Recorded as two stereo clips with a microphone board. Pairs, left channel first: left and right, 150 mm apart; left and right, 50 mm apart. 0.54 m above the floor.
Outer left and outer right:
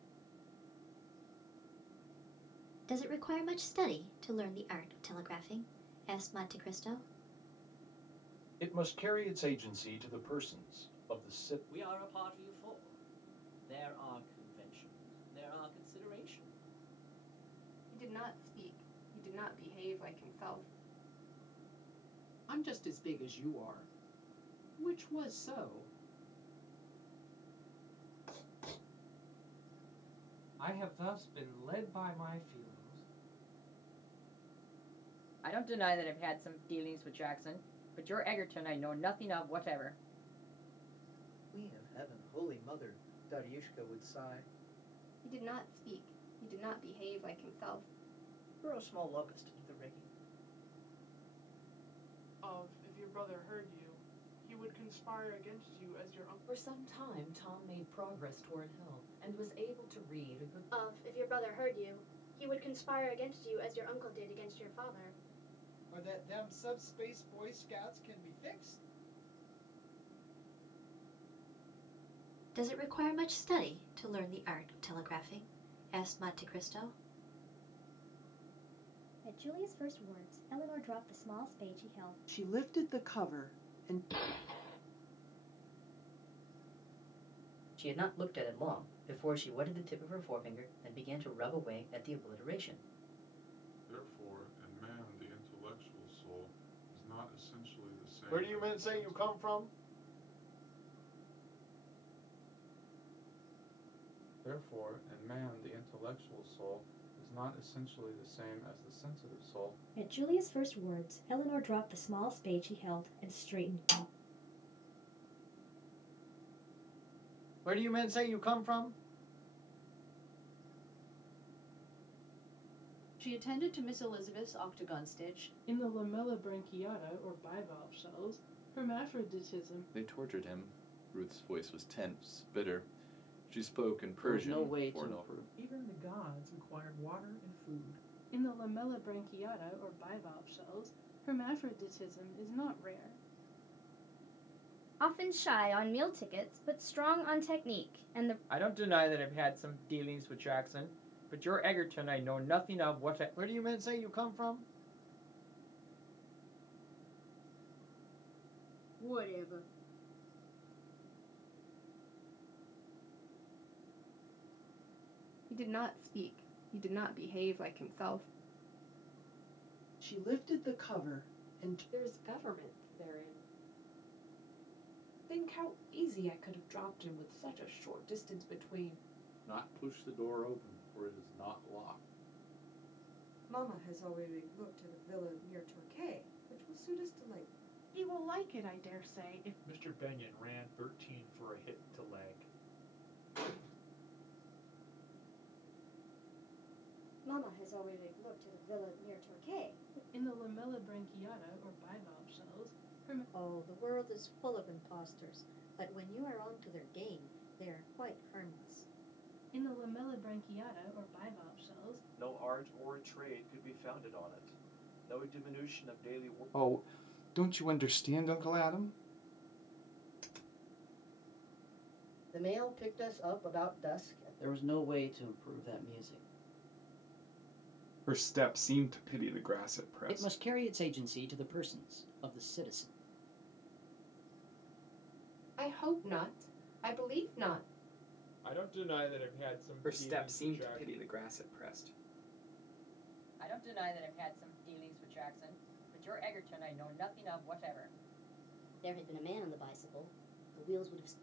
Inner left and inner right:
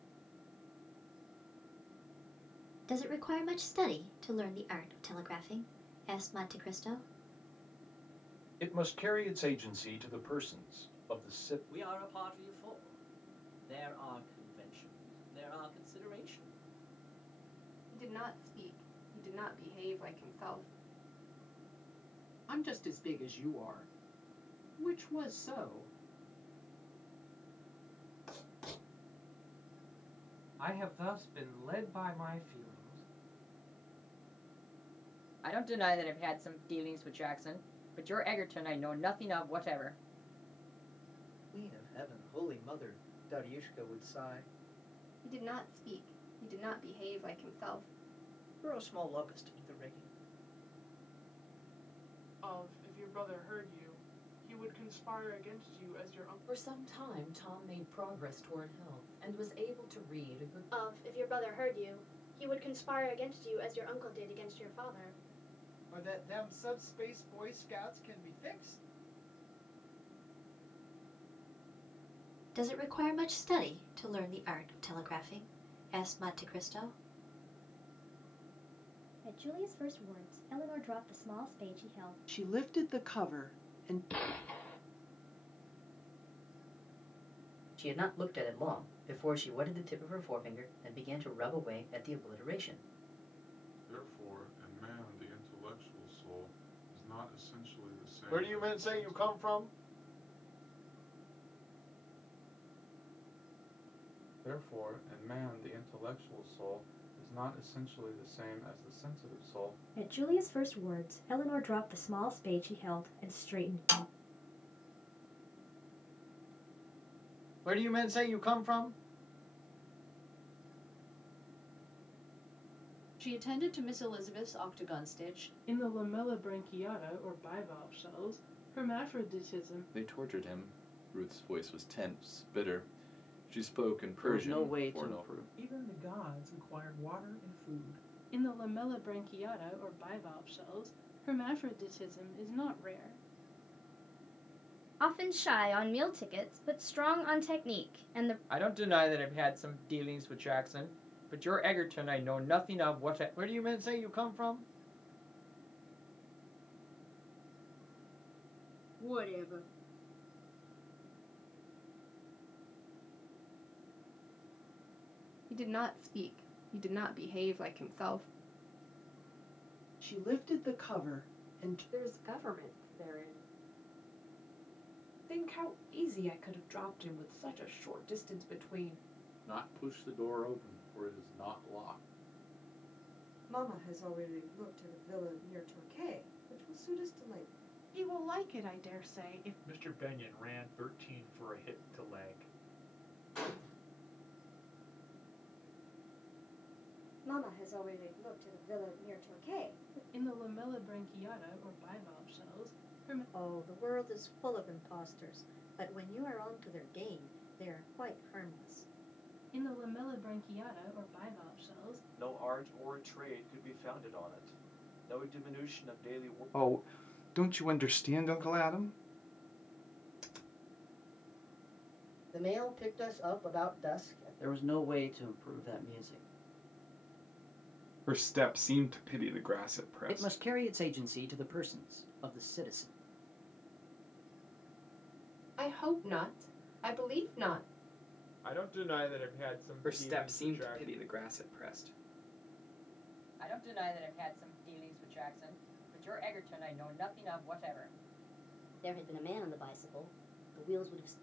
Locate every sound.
2.9 s a woman speaking: centre (ahead or behind), 1.2 m
8.6 s a man speaking: 20° left (ahead or behind), 2.5 m
11.7 s a man speaking: 5° right (ahead or behind), 1.7 m
17.9 s a woman speaking: centre (ahead or behind), 3 m
22.5 s a woman speaking: 30° left (ahead or behind), 1.4 m
28.3 s writing: 10° left (ahead or behind), 2.5 m
30.6 s a man speaking: 25° right (ahead or behind), 1.8 m
35.4 s a woman speaking: 10° left (ahead or behind), 0.6 m
41.5 s a man speaking: 20° left (ahead or behind), 1.8 m
45.2 s a woman speaking: 5° left (ahead or behind), 2 m
48.6 s a man speaking: 15° left (ahead or behind), 1.2 m
52.4 s a woman speaking: 10° right (ahead or behind), 2.5 m
56.5 s a woman speaking: 10° right (ahead or behind), 2 m
60.7 s a woman speaking: 15° left (ahead or behind), 2.5 m
65.9 s a woman speaking: 40° left (ahead or behind), 1.6 m
72.5 s a woman speaking: 5° right (ahead or behind), 3 m
79.2 s a woman speaking: 20° right (ahead or behind), 1.0 m
82.3 s a woman speaking: 20° left (ahead or behind), 0.7 m
84.1 s a gunshot: 25° left (ahead or behind), 1.2 m
87.8 s a man speaking: 5° right (ahead or behind), 2.5 m
93.9 s a man speaking: 5° right (ahead or behind), 3 m
98.3 s a man speaking: 15° left (ahead or behind), 2.5 m
104.4 s a man speaking: 10° right (ahead or behind), 2 m
110.0 s a woman speaking: 50° left (ahead or behind), 1.4 m
113.9 s a snare drum: 45° right (ahead or behind), 1.6 m
117.7 s a man speaking: 5° right (ahead or behind), 1.1 m
123.2 s a woman speaking: 10° left (ahead or behind), 1.5 m
125.7 s a woman speaking: 30° left (ahead or behind), 1.0 m
129.9 s a man speaking: centre (ahead or behind), 0.8 m
134.2 s a man speaking: 30° left (ahead or behind), 0.8 m
135.6 s a woman speaking: 15° right (ahead or behind), 2.5 m
138.3 s a woman speaking: 20° left (ahead or behind), 0.8 m
145.0 s a woman speaking: 15° right (ahead or behind), 0.7 m
148.5 s a woman speaking: 10° right (ahead or behind), 0.7 m
153.4 s a man speaking: 25° right (ahead or behind), 0.7 m
159.0 s a woman speaking: 25° left (ahead or behind), 0.7 m
165.5 s a woman speaking: 15° right (ahead or behind), 0.9 m
170.0 s a woman speaking: 30° left (ahead or behind), 1.9 m
171.9 s a woman speaking: 50° right (ahead or behind), 1.3 m
175.3 s a woman speaking: 25° left (ahead or behind), 2.5 m
179.5 s a man speaking: 15° left (ahead or behind), 1.2 m
183.5 s a woman speaking: 10° right (ahead or behind), 2.5 m
187.9 s a woman speaking: 10° right (ahead or behind), 1.1 m
189.7 s a man speaking: 30° left (ahead or behind), 1.8 m
193.3 s a gunshot: 15° left (ahead or behind), 2.0 m
197.2 s a woman speaking: 40° left (ahead or behind), 2.5 m
200.1 s a woman speaking: 10° left (ahead or behind), 1.8 m
203.3 s a woman speaking: 30° left (ahead or behind), 1.2 m
209.5 s a woman speaking: 10° right (ahead or behind), 1.3 m
212.2 s a man speaking: 15° left (ahead or behind), 2.5 m
216.5 s a man speaking: 35° left (ahead or behind), 0.7 m
220.2 s a finger snap: 10° right (ahead or behind), 1.9 m
222.3 s a man speaking: 5° right (ahead or behind), 2.5 m
224.4 s a man speaking: 30° left (ahead or behind), 1.9 m
228.1 s a man speaking: 25° right (ahead or behind), 0.7 m
230.1 s a man speaking: 45° right (ahead or behind), 0.8 m
235.6 s a woman speaking: 15° right (ahead or behind), 2 m
238.4 s a woman speaking: 40° left (ahead or behind), 0.9 m
239.8 s a man speaking: 10° right (ahead or behind), 1.1 m
243.4 s a woman speaking: 5° left (ahead or behind), 3 m
248.8 s a woman speaking: 45° left (ahead or behind), 1.1 m